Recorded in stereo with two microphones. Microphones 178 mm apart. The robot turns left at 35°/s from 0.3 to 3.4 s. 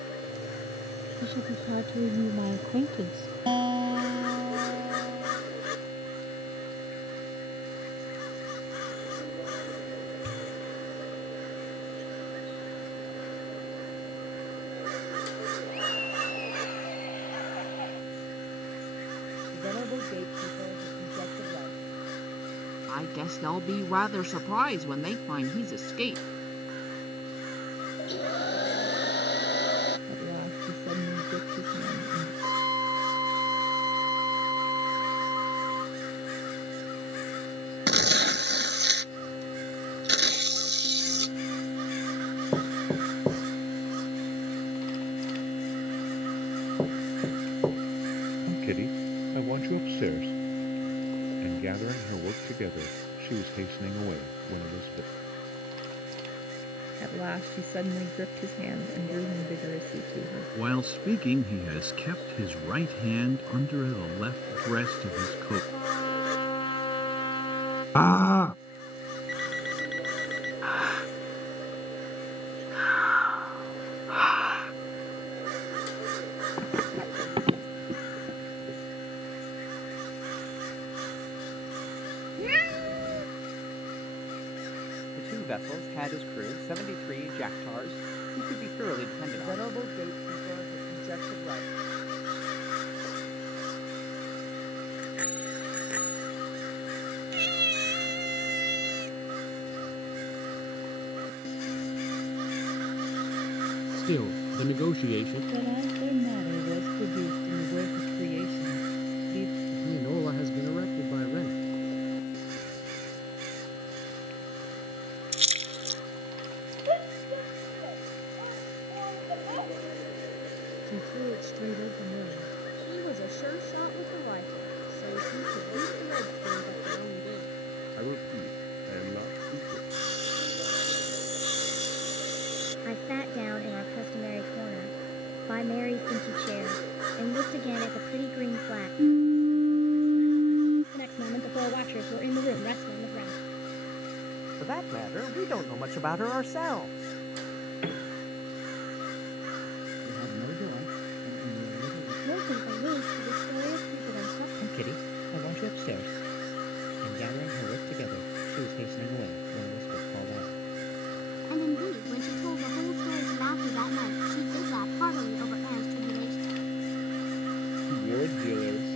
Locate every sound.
1.2 s a woman speaking: 85° right; by 3.3 s 160° right
3.5 s a guitar: 25° right (ahead or behind)
10.2 s a pop: 85° right
15.7 s laughter: 50° left (ahead or behind)
19.5 s a woman speaking: 35° right (ahead or behind)
22.9 s a woman speaking: centre (ahead or behind)
28.0 s a hair dryer: 80° left
30.1 s a woman speaking: 70° right (ahead or behind)
32.4 s a trumpet: 25° right (ahead or behind)
37.9 s tearing paper: 85° right
42.5 s knocking: 5° right (ahead or behind)
48.4 s a man speaking: 55° right (ahead or behind)
57.0 s a woman speaking: 10° right (ahead or behind)
60.5 s a man speaking: 10° right (ahead or behind)
65.7 s a trumpet: 30° left (ahead or behind)
68.0 s a scream: 15° left (ahead or behind)
69.3 s an alarm clock: centre (ahead or behind)
70.6 s breathing: 5° right (ahead or behind)
76.6 s running footsteps: 15° left (ahead or behind); by 78.8 s 60° right (ahead or behind)
82.4 s a cat meowing: 65° right (ahead or behind)
85.2 s a man speaking: 5° left (ahead or behind)
89.4 s a woman speaking: 5° right (ahead or behind)
95.0 s a bicycle bell: 5° right (ahead or behind)
97.3 s a cat meowing: 75° right (ahead or behind)
104.0 s a man speaking: 30° left (ahead or behind)
105.5 s a woman speaking: 40° right (ahead or behind)
109.7 s a man speaking: 25° left (ahead or behind)
115.3 s a splash: 35° right (ahead or behind)
116.9 s a shout: 40° right (ahead or behind)
120.9 s a woman speaking: 75° right (ahead or behind)
122.9 s a woman speaking: 75° left (ahead or behind)
128.0 s a man speaking: 80° right
129.9 s sawing: 35° right (ahead or behind)
132.8 s a woman speaking: 5° right (ahead or behind)
139.0 s a flute: 40° right (ahead or behind)
140.9 s a woman speaking: 65° left (ahead or behind)
144.6 s a man speaking: centre (ahead or behind)
147.8 s a piano: 55° right (ahead or behind)
150.1 s a man speaking: 80° right
152.2 s a woman speaking: 75° right (ahead or behind)
154.6 s a man speaking: 60° left (ahead or behind)
161.5 s a woman speaking: 20° left (ahead or behind)
167.9 s a man speaking: 60° left (ahead or behind)